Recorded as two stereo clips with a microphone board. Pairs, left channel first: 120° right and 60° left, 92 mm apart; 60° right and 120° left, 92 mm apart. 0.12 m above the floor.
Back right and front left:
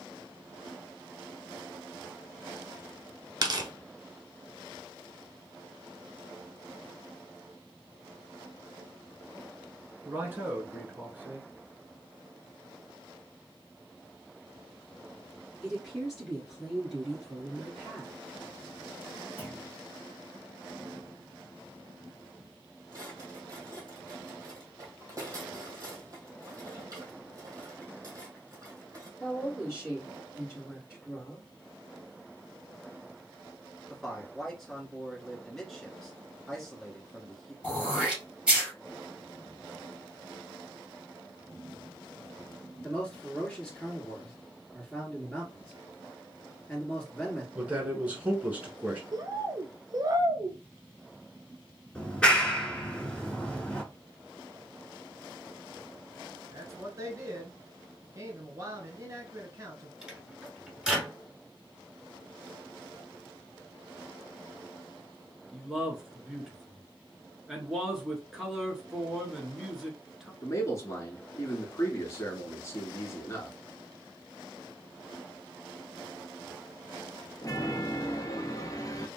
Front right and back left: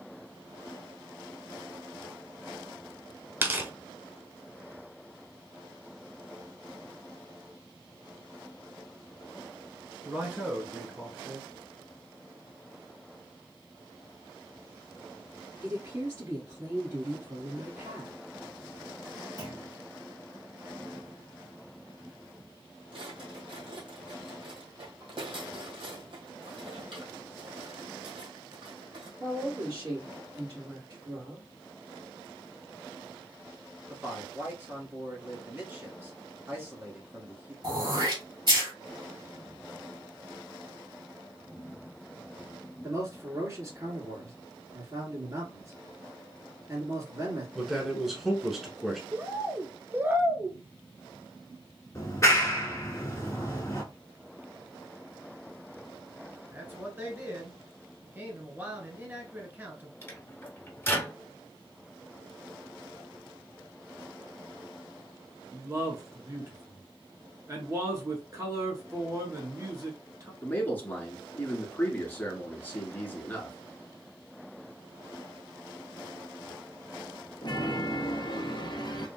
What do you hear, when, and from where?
3.4 s tearing paper: 65° left, 0.7 m
10.1 s a man speaking: 75° left, 1.2 m
15.6 s a woman speaking: 150° left, 1.8 m
19.4 s a clunk: 110° left, 2.0 m
22.9 s a drawer: 110° left, 1.5 m
29.2 s a woman speaking: 145° left, 2.5 m
33.9 s a man speaking: 160° left, 1.6 m
37.6 s throat clearing: 135° left, 2.5 m
42.8 s a man speaking: 160° left, 2.5 m
47.5 s a man speaking: 30° left, 1.1 m
49.1 s a bird: 65° left, 0.5 m
52.0 s a clap: 50° right, 1.2 m
56.5 s a man speaking: 70° left, 1.2 m
60.0 s a microwave: 15° right, 1.3 m
65.5 s a man speaking: 145° left, 1.3 m
70.4 s a man speaking: 110° right, 1.4 m
77.4 s a chime: 80° right, 0.7 m